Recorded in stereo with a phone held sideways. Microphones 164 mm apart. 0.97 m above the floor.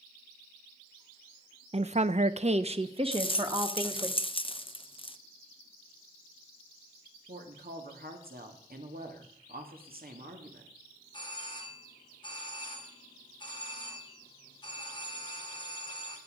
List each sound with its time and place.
1.7 s a woman speaking: 40° right (ahead or behind), 0.6 m; by 4.1 s 30° right (ahead or behind), 1.7 m
3.1 s a rattle: 35° left (ahead or behind), 0.5 m
7.3 s a woman speaking: 65° right (ahead or behind), 2 m
11.1 s a doorbell: 30° left (ahead or behind), 2.5 m